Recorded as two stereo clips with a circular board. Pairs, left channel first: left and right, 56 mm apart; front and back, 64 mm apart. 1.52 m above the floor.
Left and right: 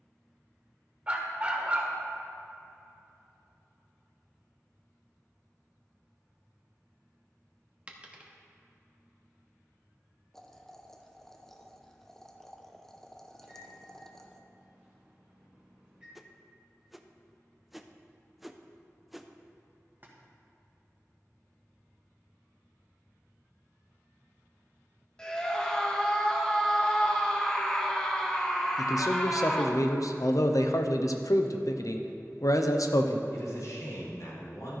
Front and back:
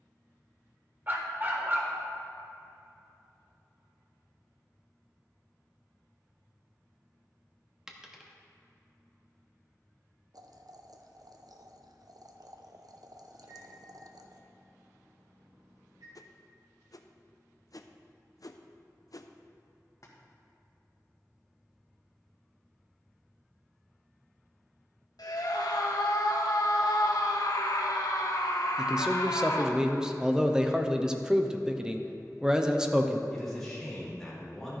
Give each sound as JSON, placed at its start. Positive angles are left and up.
{"t": 1.1, "sound": "a dog barking", "azimuth_deg": -145, "distance_m": 1.4}
{"t": 7.9, "sound": "a dropped coin", "azimuth_deg": -115, "distance_m": 0.9}
{"t": 10.3, "sound": "boiling", "azimuth_deg": 170, "distance_m": 0.7}
{"t": 13.4, "sound": "a microwave", "azimuth_deg": -165, "distance_m": 4.0}
{"t": 16.1, "sound": "a whoosh", "azimuth_deg": 0, "distance_m": 0.5}
{"t": 20.0, "sound": "a splash", "azimuth_deg": -35, "distance_m": 1.4}
{"t": 25.2, "sound": "a scream", "azimuth_deg": 15, "distance_m": 1.5}
{"t": 28.8, "sound": "a man speaking", "azimuth_deg": 100, "distance_m": 0.7}
{"t": 33.3, "sound": "a man speaking", "azimuth_deg": 85, "distance_m": 3.5}